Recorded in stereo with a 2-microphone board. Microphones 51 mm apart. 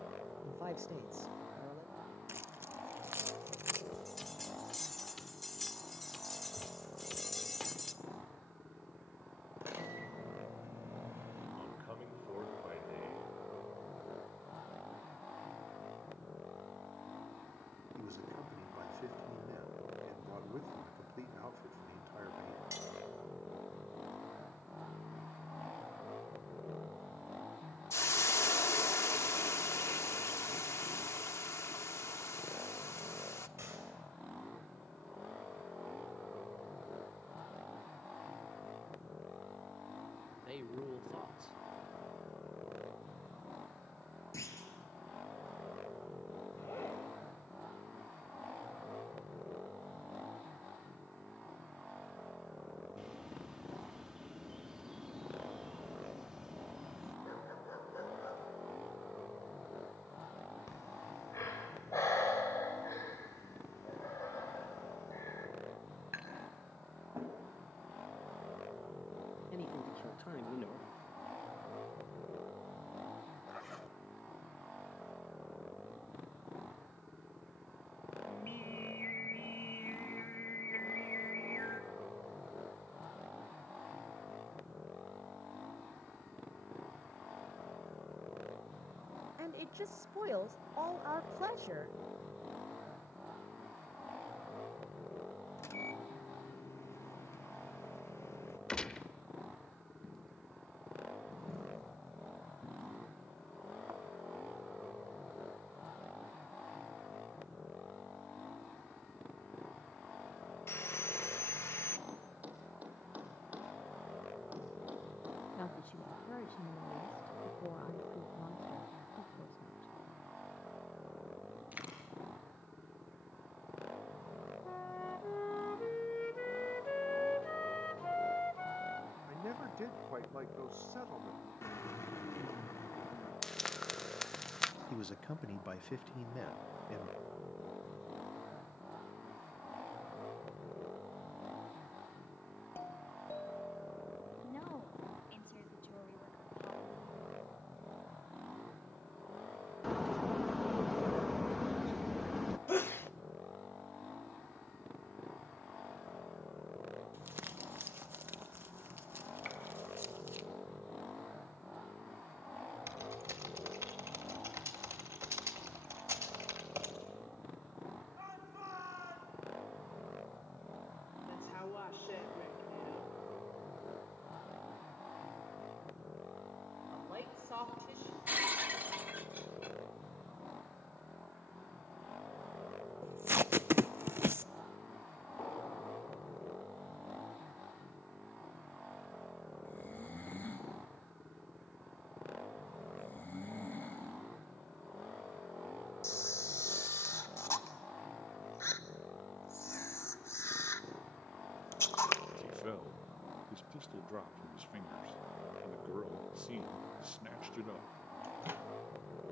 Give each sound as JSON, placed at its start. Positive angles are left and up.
{"t": 0.5, "sound": "a man speaking", "side_deg": -55, "distance_m": 0.5}
{"t": 2.3, "sound": "keys jangling", "side_deg": -55, "distance_m": 0.7}
{"t": 3.9, "sound": "a bell", "side_deg": 5, "distance_m": 1.9}
{"t": 9.6, "sound": "a microwave", "side_deg": -50, "distance_m": 5.5}
{"t": 11.6, "sound": "a man speaking", "side_deg": -35, "distance_m": 5.5}
{"t": 18.0, "sound": "a man speaking", "side_deg": -70, "distance_m": 3.0}
{"t": 22.7, "sound": "cutlery clinking", "side_deg": -85, "distance_m": 6.0}
{"t": 24.5, "sound": "a phone buzzing", "side_deg": -15, "distance_m": 3.5}
{"t": 27.9, "sound": "a hiss", "side_deg": 65, "distance_m": 1.2}
{"t": 33.6, "sound": "a gunshot", "side_deg": -65, "distance_m": 6.5}
{"t": 40.3, "sound": "a man speaking", "side_deg": -15, "distance_m": 0.9}
{"t": 44.3, "sound": "a clunk", "side_deg": 75, "distance_m": 4.0}
{"t": 46.6, "sound": "a zipper", "side_deg": 55, "distance_m": 7.0}
{"t": 53.0, "sound": "a bird", "side_deg": -10, "distance_m": 1.2}
{"t": 57.2, "sound": "a dog barking", "side_deg": 55, "distance_m": 5.0}
{"t": 60.7, "sound": "breathing", "side_deg": 75, "distance_m": 5.5}
{"t": 66.1, "sound": "tapping", "side_deg": -50, "distance_m": 8.0}
{"t": 69.5, "sound": "a man speaking", "side_deg": 35, "distance_m": 1.1}
{"t": 73.5, "sound": "a zipper", "side_deg": 0, "distance_m": 1.7}
{"t": 78.3, "sound": "singing", "side_deg": 50, "distance_m": 1.7}
{"t": 89.4, "sound": "a woman speaking", "side_deg": -75, "distance_m": 0.6}
{"t": 95.6, "sound": "a microwave", "side_deg": 60, "distance_m": 0.7}
{"t": 98.7, "sound": "a gunshot", "side_deg": 15, "distance_m": 0.9}
{"t": 100.0, "sound": "a dropped coin", "side_deg": 10, "distance_m": 7.0}
{"t": 103.9, "sound": "a thud", "side_deg": -65, "distance_m": 1.6}
{"t": 110.7, "sound": "sawing", "side_deg": 55, "distance_m": 1.1}
{"t": 112.1, "sound": "a thud", "side_deg": -30, "distance_m": 3.5}
{"t": 115.6, "sound": "a woman speaking", "side_deg": 35, "distance_m": 0.9}
{"t": 121.7, "sound": "a dropped coin", "side_deg": -30, "distance_m": 4.0}
{"t": 124.7, "sound": "a flute", "side_deg": 20, "distance_m": 0.9}
{"t": 129.3, "sound": "a man speaking", "side_deg": -50, "distance_m": 1.2}
{"t": 131.6, "sound": "a drill", "side_deg": 65, "distance_m": 3.0}
{"t": 133.4, "sound": "frying", "side_deg": 10, "distance_m": 0.9}
{"t": 134.9, "sound": "a man speaking", "side_deg": 15, "distance_m": 0.7}
{"t": 142.8, "sound": "a doorbell", "side_deg": 50, "distance_m": 2.5}
{"t": 144.4, "sound": "a woman speaking", "side_deg": 30, "distance_m": 2.0}
{"t": 149.8, "sound": "a door slam", "side_deg": -5, "distance_m": 0.6}
{"t": 152.7, "sound": "a sneeze", "side_deg": 50, "distance_m": 0.6}
{"t": 157.1, "sound": "crumpling", "side_deg": -45, "distance_m": 1.3}
{"t": 159.4, "sound": "a gunshot", "side_deg": -5, "distance_m": 3.0}
{"t": 162.9, "sound": "typing on a keyboard", "side_deg": -65, "distance_m": 2.5}
{"t": 168.2, "sound": "a shout", "side_deg": -80, "distance_m": 6.5}
{"t": 171.3, "sound": "a woman speaking", "side_deg": 45, "distance_m": 4.0}
{"t": 176.9, "sound": "a woman speaking", "side_deg": -45, "distance_m": 6.0}
{"t": 178.3, "sound": "breaking glass", "side_deg": -40, "distance_m": 1.1}
{"t": 183.0, "sound": "tape being pulled", "side_deg": -50, "distance_m": 0.5}
{"t": 185.4, "sound": "an explosion", "side_deg": 70, "distance_m": 4.5}
{"t": 189.7, "sound": "snoring", "side_deg": 35, "distance_m": 4.0}
{"t": 196.0, "sound": "a camera shutter", "side_deg": 60, "distance_m": 1.1}
{"t": 202.3, "sound": "a man speaking", "side_deg": -20, "distance_m": 1.0}
{"t": 208.2, "sound": "a microwave", "side_deg": -50, "distance_m": 0.9}